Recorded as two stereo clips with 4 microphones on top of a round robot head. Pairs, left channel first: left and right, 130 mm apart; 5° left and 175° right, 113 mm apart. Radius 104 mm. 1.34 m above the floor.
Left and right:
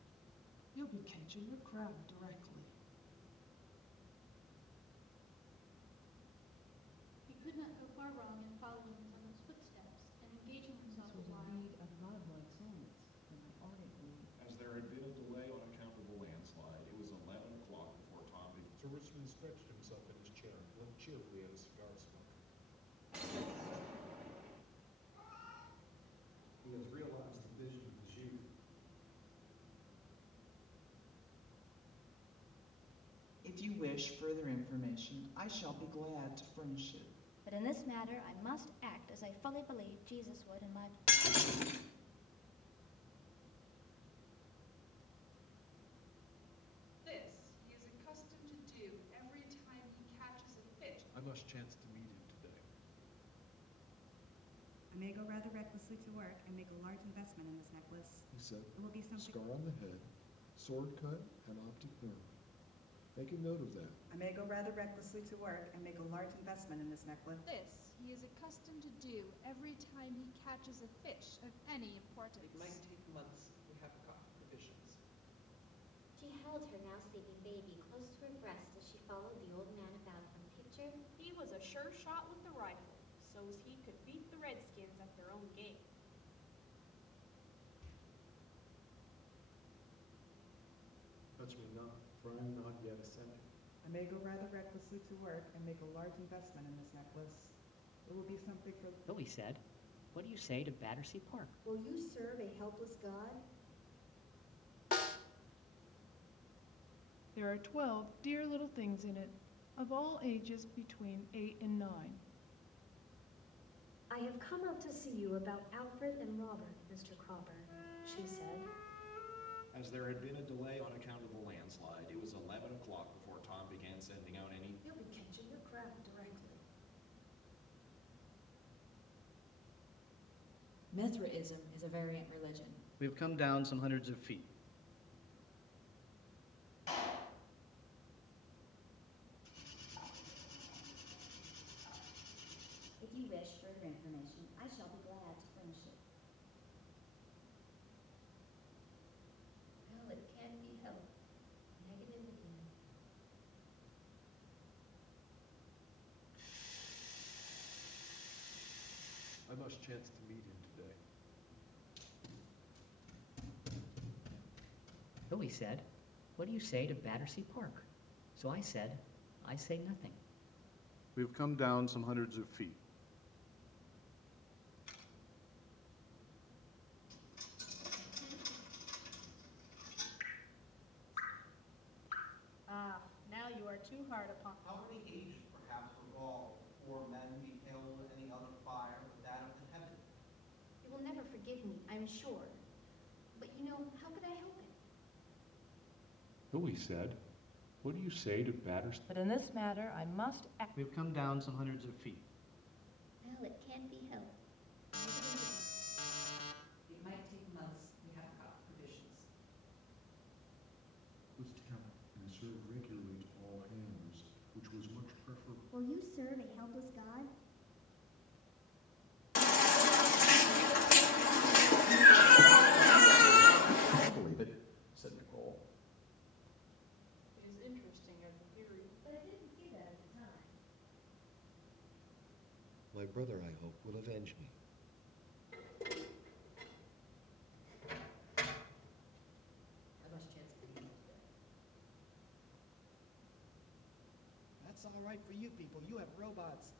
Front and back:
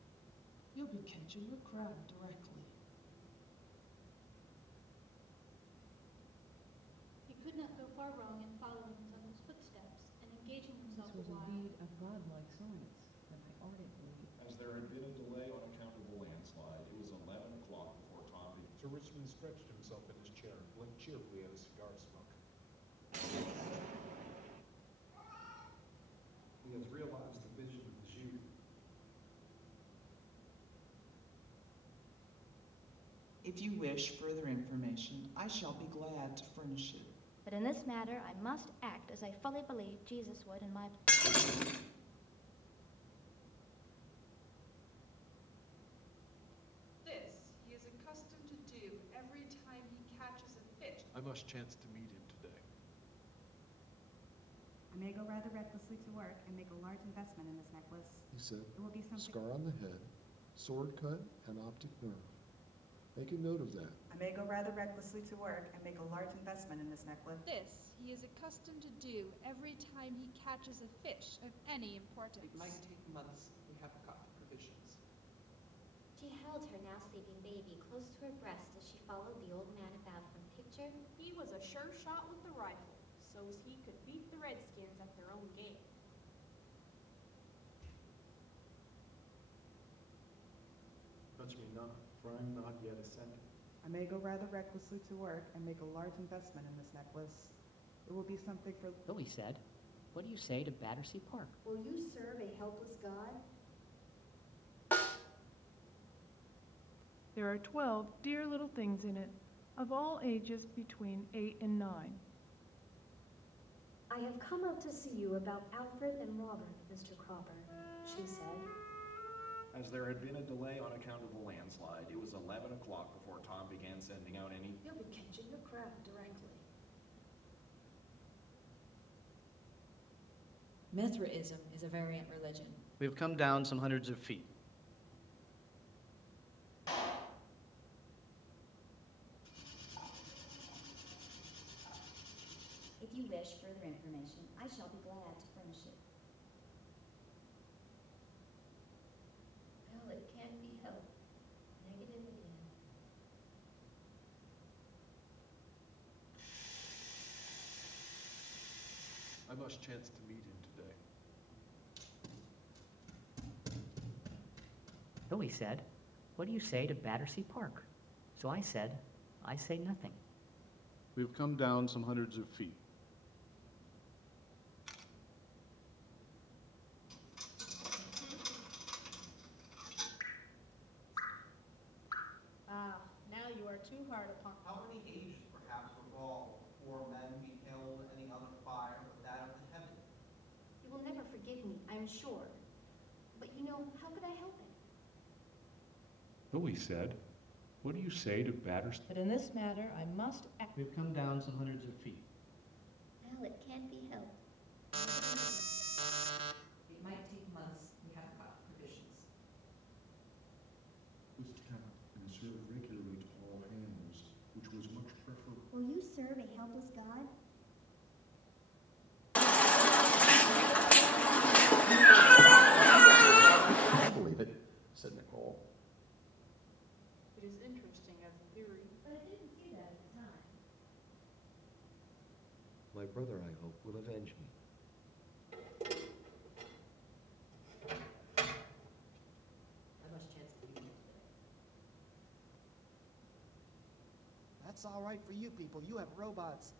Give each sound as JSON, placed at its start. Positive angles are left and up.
{"t": 0.8, "sound": "a woman speaking", "azimuth_deg": 40, "distance_m": 2.5}
{"t": 7.3, "sound": "a woman speaking", "azimuth_deg": 150, "distance_m": 4.0}
{"t": 11.0, "sound": "a woman speaking", "azimuth_deg": 160, "distance_m": 1.1}
{"t": 14.4, "sound": "a man speaking", "azimuth_deg": 55, "distance_m": 5.5}
{"t": 18.8, "sound": "a man speaking", "azimuth_deg": -140, "distance_m": 1.7}
{"t": 23.1, "sound": "an explosion", "azimuth_deg": -175, "distance_m": 0.8}
{"t": 25.1, "sound": "a cat meowing", "azimuth_deg": 90, "distance_m": 6.5}
{"t": 26.6, "sound": "a man speaking", "azimuth_deg": 110, "distance_m": 4.5}
{"t": 33.4, "sound": "a woman speaking", "azimuth_deg": 155, "distance_m": 2.0}
{"t": 37.5, "sound": "a woman speaking", "azimuth_deg": 80, "distance_m": 1.2}
{"t": 41.1, "sound": "breaking glass", "azimuth_deg": 75, "distance_m": 1.4}
{"t": 47.0, "sound": "a woman speaking", "azimuth_deg": 90, "distance_m": 5.5}
{"t": 51.1, "sound": "a man speaking", "azimuth_deg": 95, "distance_m": 1.5}
{"t": 54.9, "sound": "a woman speaking", "azimuth_deg": -105, "distance_m": 1.2}
{"t": 58.3, "sound": "a man speaking", "azimuth_deg": 135, "distance_m": 0.9}
{"t": 64.1, "sound": "a woman speaking", "azimuth_deg": 115, "distance_m": 2.5}
{"t": 67.5, "sound": "a woman speaking", "azimuth_deg": 145, "distance_m": 0.8}
{"t": 72.4, "sound": "a woman speaking", "azimuth_deg": 135, "distance_m": 4.0}
{"t": 76.2, "sound": "a woman speaking", "azimuth_deg": 95, "distance_m": 5.0}
{"t": 81.2, "sound": "a woman speaking", "azimuth_deg": 60, "distance_m": 2.0}
{"t": 87.8, "sound": "a door slam", "azimuth_deg": 90, "distance_m": 7.0}
{"t": 91.4, "sound": "a man speaking", "azimuth_deg": 115, "distance_m": 3.5}
{"t": 93.8, "sound": "a woman speaking", "azimuth_deg": 125, "distance_m": 1.0}
{"t": 99.1, "sound": "a man speaking", "azimuth_deg": 50, "distance_m": 0.7}
{"t": 101.7, "sound": "a woman speaking", "azimuth_deg": 80, "distance_m": 4.5}
{"t": 104.9, "sound": "a snare drum", "azimuth_deg": 75, "distance_m": 1.8}
{"t": 107.4, "sound": "a woman speaking", "azimuth_deg": 75, "distance_m": 0.8}
{"t": 114.1, "sound": "a woman speaking", "azimuth_deg": 70, "distance_m": 4.0}
{"t": 117.7, "sound": "a flute", "azimuth_deg": 75, "distance_m": 3.0}
{"t": 119.7, "sound": "a man speaking", "azimuth_deg": 75, "distance_m": 2.5}
{"t": 124.8, "sound": "a woman speaking", "azimuth_deg": 105, "distance_m": 5.0}
{"t": 130.9, "sound": "a woman speaking", "azimuth_deg": 145, "distance_m": 1.7}
{"t": 133.0, "sound": "a man speaking", "azimuth_deg": 95, "distance_m": 0.7}
{"t": 136.9, "sound": "a clap", "azimuth_deg": 55, "distance_m": 5.5}
{"t": 139.4, "sound": "cutlery clinking", "azimuth_deg": 50, "distance_m": 4.5}
{"t": 143.0, "sound": "a woman speaking", "azimuth_deg": 95, "distance_m": 2.5}
{"t": 149.8, "sound": "a woman speaking", "azimuth_deg": 80, "distance_m": 7.5}
{"t": 156.3, "sound": "a running tap", "azimuth_deg": 80, "distance_m": 7.5}
{"t": 159.5, "sound": "a man speaking", "azimuth_deg": 100, "distance_m": 3.0}
{"t": 162.0, "sound": "tape being pulled", "azimuth_deg": 125, "distance_m": 4.5}
{"t": 165.3, "sound": "a man speaking", "azimuth_deg": 110, "distance_m": 0.9}
{"t": 171.2, "sound": "a man speaking", "azimuth_deg": 35, "distance_m": 0.5}
{"t": 174.9, "sound": "a camera shutter", "azimuth_deg": 95, "distance_m": 1.8}
{"t": 177.1, "sound": "a dropped coin", "azimuth_deg": 100, "distance_m": 1.9}
{"t": 180.2, "sound": "dripping", "azimuth_deg": 60, "distance_m": 0.9}
{"t": 182.7, "sound": "a woman speaking", "azimuth_deg": 45, "distance_m": 2.0}
{"t": 184.6, "sound": "a man speaking", "azimuth_deg": 70, "distance_m": 8.0}
{"t": 190.8, "sound": "a woman speaking", "azimuth_deg": 70, "distance_m": 4.5}
{"t": 196.5, "sound": "a man speaking", "azimuth_deg": -145, "distance_m": 0.7}
{"t": 199.1, "sound": "a woman speaking", "azimuth_deg": 10, "distance_m": 0.8}
{"t": 200.8, "sound": "a man speaking", "azimuth_deg": 15, "distance_m": 1.0}
{"t": 203.2, "sound": "a woman speaking", "azimuth_deg": -140, "distance_m": 1.2}
{"t": 204.9, "sound": "an alarm", "azimuth_deg": 145, "distance_m": 1.2}
{"t": 206.9, "sound": "a woman speaking", "azimuth_deg": 120, "distance_m": 8.5}
{"t": 211.4, "sound": "a man speaking", "azimuth_deg": 180, "distance_m": 3.0}
{"t": 215.7, "sound": "a woman speaking", "azimuth_deg": 155, "distance_m": 2.5}
{"t": 219.3, "sound": "a baby crying", "azimuth_deg": 80, "distance_m": 0.9}
{"t": 224.0, "sound": "a man speaking", "azimuth_deg": 135, "distance_m": 1.0}
{"t": 227.4, "sound": "a woman speaking", "azimuth_deg": 120, "distance_m": 4.0}
{"t": 229.0, "sound": "a woman speaking", "azimuth_deg": 125, "distance_m": 8.0}
{"t": 232.9, "sound": "a man speaking", "azimuth_deg": -80, "distance_m": 0.5}
{"t": 235.5, "sound": "dishes clattering", "azimuth_deg": 165, "distance_m": 3.0}
{"t": 240.0, "sound": "a man speaking", "azimuth_deg": 115, "distance_m": 5.5}
{"t": 244.6, "sound": "a man speaking", "azimuth_deg": 125, "distance_m": 1.0}